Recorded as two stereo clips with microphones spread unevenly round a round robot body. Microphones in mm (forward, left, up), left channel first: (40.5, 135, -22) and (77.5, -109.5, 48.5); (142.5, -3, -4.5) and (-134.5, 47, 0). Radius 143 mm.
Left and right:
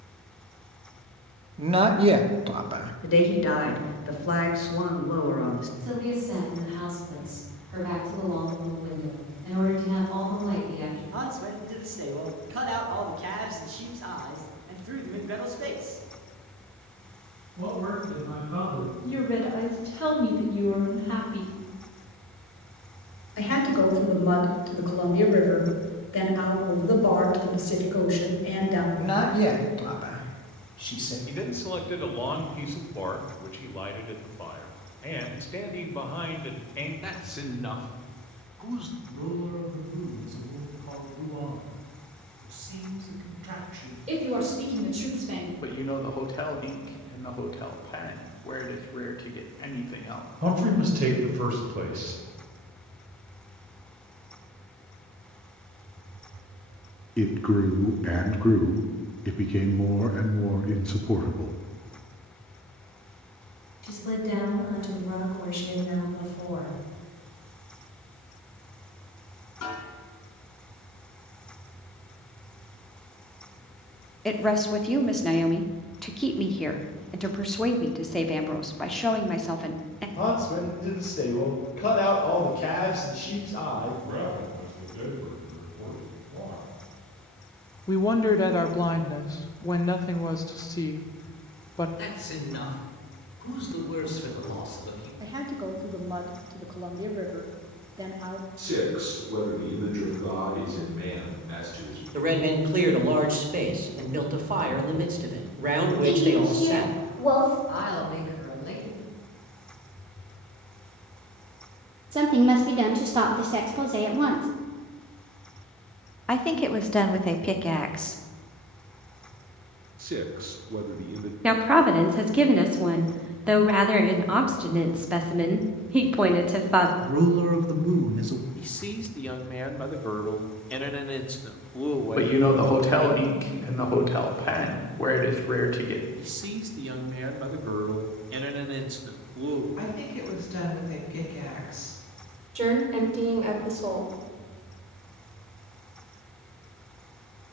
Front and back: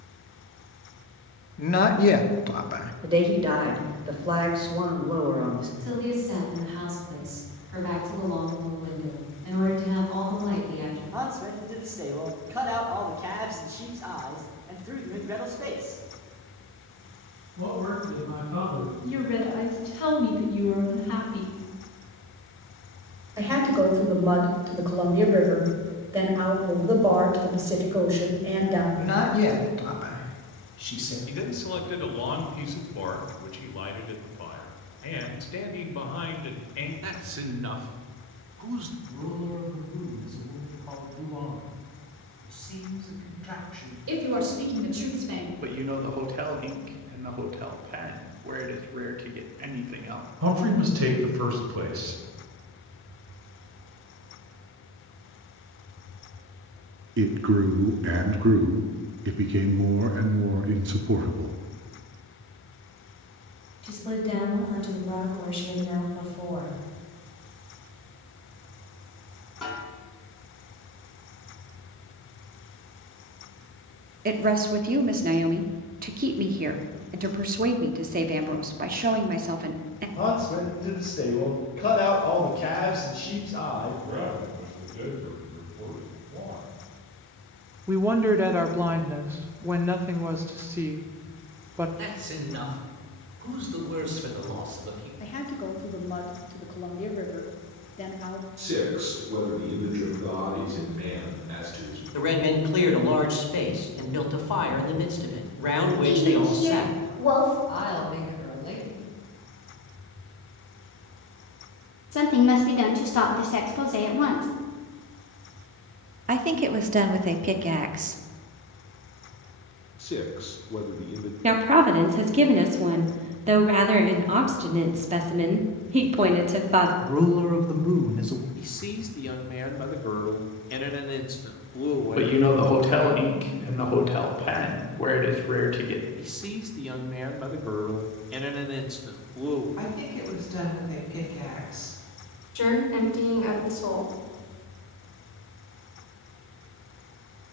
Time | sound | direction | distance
1.6 | a man speaking | 5° right | 0.8 m
3.0 | a woman speaking | 100° left | 1.8 m
5.8 | a woman speaking | 145° right | 4 m
11.1 | a man speaking | 115° right | 1.5 m
17.6 | a man speaking | 135° right | 4 m
19.0 | a woman speaking | 25° left | 2 m
23.4 | a woman speaking | 90° left | 2.5 m
28.9 | a man speaking | 35° left | 2.5 m
31.3 | a man speaking | 25° left | 1.6 m
37.0 | a man speaking | 175° left | 1.2 m
39.0 | a man speaking | 95° right | 3 m
44.1 | a woman speaking | 155° right | 2.5 m
45.6 | a man speaking | 135° left | 1.1 m
50.4 | a man speaking | 150° right | 1.9 m
57.2 | a man speaking | 160° left | 0.7 m
63.8 | a woman speaking | 60° left | 3.5 m
69.6 | a snare drum | 80° left | 3 m
74.2 | a woman speaking | 155° left | 0.8 m
80.2 | a man speaking | 45° left | 1.7 m
84.0 | a man speaking | 125° right | 3 m
87.9 | a woman speaking | 95° left | 0.7 m
92.0 | a man speaking | 125° left | 1.9 m
95.2 | a woman speaking | 10° left | 1.2 m
98.6 | a man speaking | 125° right | 4.5 m
102.1 | a man speaking | 20° right | 1.8 m
106.0 | a woman speaking | 35° left | 3 m
107.7 | a woman speaking | 60° left | 3 m
112.1 | a woman speaking | 5° right | 0.9 m
116.3 | a woman speaking | 145° left | 0.7 m
120.0 | a man speaking | 40° right | 0.7 m
121.4 | a woman speaking | 160° left | 0.9 m
127.0 | a man speaking | 105° right | 0.9 m
128.6 | a man speaking | 35° left | 1.0 m
132.2 | a man speaking | 45° left | 1.4 m
136.2 | a man speaking | 105° right | 1.0 m
139.8 | a woman speaking | 65° left | 4 m
142.6 | a woman speaking | 10° right | 2.5 m